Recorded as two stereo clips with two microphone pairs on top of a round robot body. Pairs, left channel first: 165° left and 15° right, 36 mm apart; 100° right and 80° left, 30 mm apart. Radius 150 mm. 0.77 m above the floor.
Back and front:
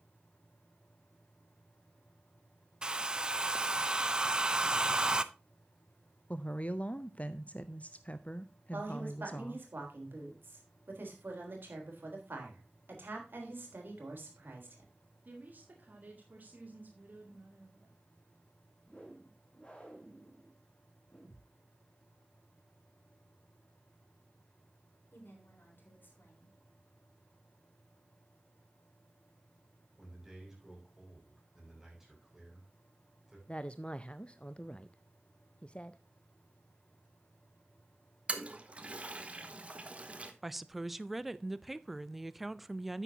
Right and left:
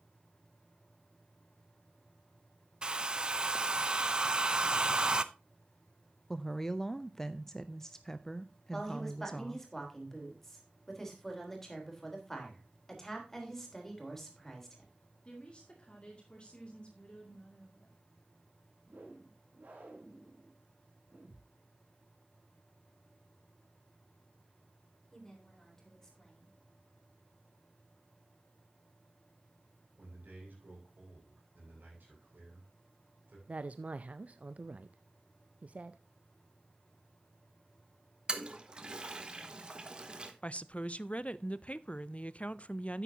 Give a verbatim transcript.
"Well, hurry along, then," said Missus Pepper, and While he Polly was was buttoning off. his walking boots, with his foot on the chair before the fire, a tap at his study door surprised him. They reached the cottage where Susan's widowed mother lived. He then went on to explain. When the days grow cold and the nights are clear, the That is my house on the right, he said. I suppose you read it in the paper in the account from Yanni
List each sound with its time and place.
2.8 s a hair dryer: 40° left, 0.8 m
6.3 s a woman speaking: 170° right, 0.7 m
8.7 s a woman speaking: 20° right, 3.5 m
15.2 s a woman speaking: 45° right, 2.5 m
18.8 s a whoosh: 110° left, 4.5 m
25.1 s a woman speaking: 175° right, 4.5 m
30.0 s a man speaking: 65° left, 6 m
33.5 s a woman speaking: 115° left, 0.6 m
38.3 s a toilet flushing: 30° left, 1.5 m
40.4 s a woman speaking: 95° right, 0.6 m